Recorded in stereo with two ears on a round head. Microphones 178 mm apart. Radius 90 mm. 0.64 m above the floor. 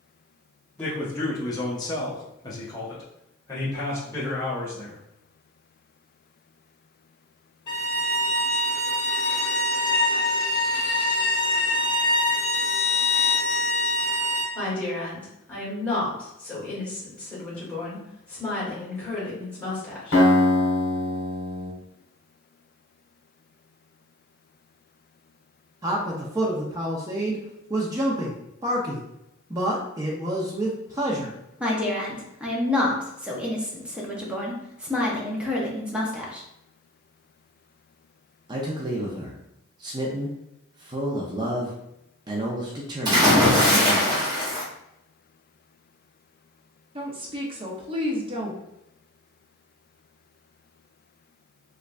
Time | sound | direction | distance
0.8 | a man speaking | 10° left (ahead or behind) | 0.7 m
7.7 | a violin | 20° left (ahead or behind) | 1.0 m
14.6 | a woman speaking | 5° left (ahead or behind) | 1.9 m
20.1 | a guitar | 65° left (ahead or behind) | 1.8 m
25.8 | a man speaking | 20° right (ahead or behind) | 0.5 m
31.6 | a woman speaking | 5° right (ahead or behind) | 0.6 m
38.5 | a man speaking | 20° right (ahead or behind) | 0.6 m
43.0 | a splash | 20° right (ahead or behind) | 1.2 m
47.0 | a woman speaking | 25° right (ahead or behind) | 0.6 m